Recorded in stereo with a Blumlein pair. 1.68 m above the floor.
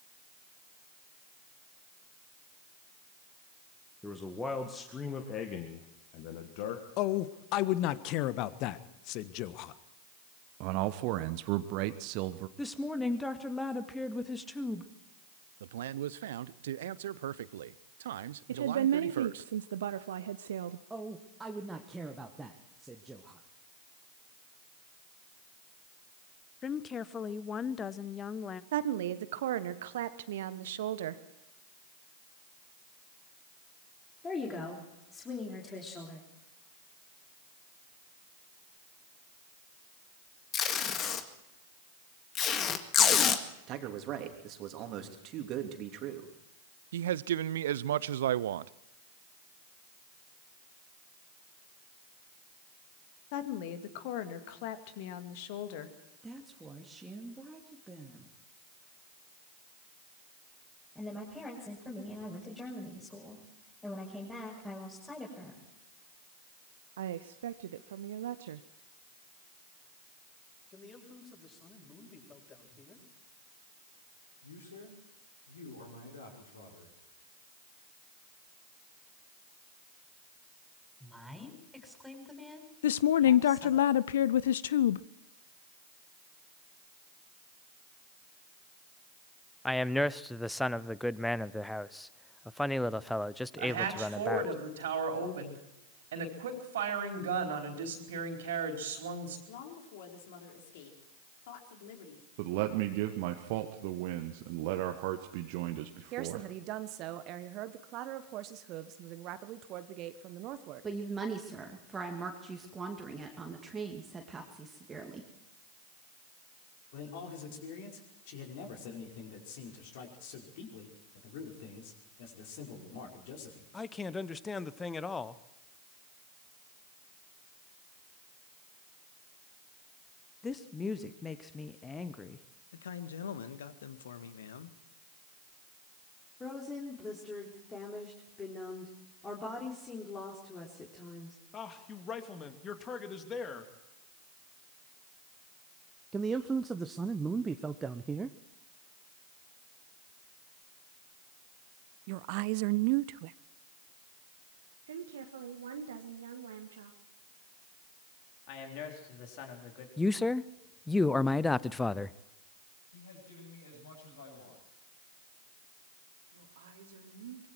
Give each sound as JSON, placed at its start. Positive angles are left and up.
{"t": 4.0, "sound": "a man speaking", "azimuth_deg": 5, "distance_m": 2.0}
{"t": 7.0, "sound": "a man speaking", "azimuth_deg": 40, "distance_m": 1.2}
{"t": 10.6, "sound": "a man speaking", "azimuth_deg": -45, "distance_m": 1.1}
{"t": 12.6, "sound": "a woman speaking", "azimuth_deg": 5, "distance_m": 2.0}
{"t": 15.6, "sound": "a man speaking", "azimuth_deg": -60, "distance_m": 0.8}
{"t": 18.5, "sound": "a woman speaking", "azimuth_deg": -65, "distance_m": 0.8}
{"t": 20.9, "sound": "a man speaking", "azimuth_deg": -5, "distance_m": 1.8}
{"t": 26.6, "sound": "a woman speaking", "azimuth_deg": 20, "distance_m": 1.0}
{"t": 28.7, "sound": "a woman speaking", "azimuth_deg": -60, "distance_m": 1.4}
{"t": 34.2, "sound": "a woman speaking", "azimuth_deg": 15, "distance_m": 3.5}
{"t": 40.5, "sound": "tape being pulled", "azimuth_deg": 30, "distance_m": 1.9}
{"t": 43.7, "sound": "a man speaking", "azimuth_deg": -35, "distance_m": 3.0}
{"t": 46.9, "sound": "a man speaking", "azimuth_deg": -60, "distance_m": 0.7}
{"t": 53.3, "sound": "a woman speaking", "azimuth_deg": 50, "distance_m": 2.0}
{"t": 56.2, "sound": "a woman speaking", "azimuth_deg": -10, "distance_m": 2.5}
{"t": 61.0, "sound": "a woman speaking", "azimuth_deg": 10, "distance_m": 6.0}
{"t": 67.0, "sound": "a woman speaking", "azimuth_deg": -60, "distance_m": 0.9}
{"t": 70.7, "sound": "a man speaking", "azimuth_deg": 25, "distance_m": 8.5}
{"t": 74.4, "sound": "a man speaking", "azimuth_deg": 70, "distance_m": 6.0}
{"t": 81.0, "sound": "a woman speaking", "azimuth_deg": 0, "distance_m": 6.0}
{"t": 82.8, "sound": "a woman speaking", "azimuth_deg": 60, "distance_m": 0.5}
{"t": 89.7, "sound": "a man speaking", "azimuth_deg": 5, "distance_m": 0.7}
{"t": 93.6, "sound": "a woman speaking", "azimuth_deg": -60, "distance_m": 4.5}
{"t": 99.5, "sound": "a woman speaking", "azimuth_deg": 55, "distance_m": 4.5}
{"t": 102.4, "sound": "a man speaking", "azimuth_deg": -50, "distance_m": 1.5}
{"t": 106.1, "sound": "a woman speaking", "azimuth_deg": -40, "distance_m": 1.3}
{"t": 110.8, "sound": "a woman speaking", "azimuth_deg": -15, "distance_m": 2.5}
{"t": 116.9, "sound": "a man speaking", "azimuth_deg": 50, "distance_m": 5.0}
{"t": 123.7, "sound": "a man speaking", "azimuth_deg": 15, "distance_m": 1.2}
{"t": 130.4, "sound": "a woman speaking", "azimuth_deg": 15, "distance_m": 1.2}
{"t": 132.7, "sound": "a man speaking", "azimuth_deg": 65, "distance_m": 1.5}
{"t": 136.4, "sound": "a woman speaking", "azimuth_deg": 15, "distance_m": 4.0}
{"t": 141.5, "sound": "a man speaking", "azimuth_deg": 25, "distance_m": 3.0}
{"t": 146.1, "sound": "a man speaking", "azimuth_deg": -15, "distance_m": 0.9}
{"t": 152.1, "sound": "a woman speaking", "azimuth_deg": -45, "distance_m": 0.6}
{"t": 154.9, "sound": "a woman speaking", "azimuth_deg": -65, "distance_m": 1.7}
{"t": 158.5, "sound": "a man speaking", "azimuth_deg": 45, "distance_m": 4.5}
{"t": 160.0, "sound": "a man speaking", "azimuth_deg": 10, "distance_m": 0.8}
{"t": 162.9, "sound": "a man speaking", "azimuth_deg": 70, "distance_m": 9.5}
{"t": 166.3, "sound": "a woman speaking", "azimuth_deg": -60, "distance_m": 3.5}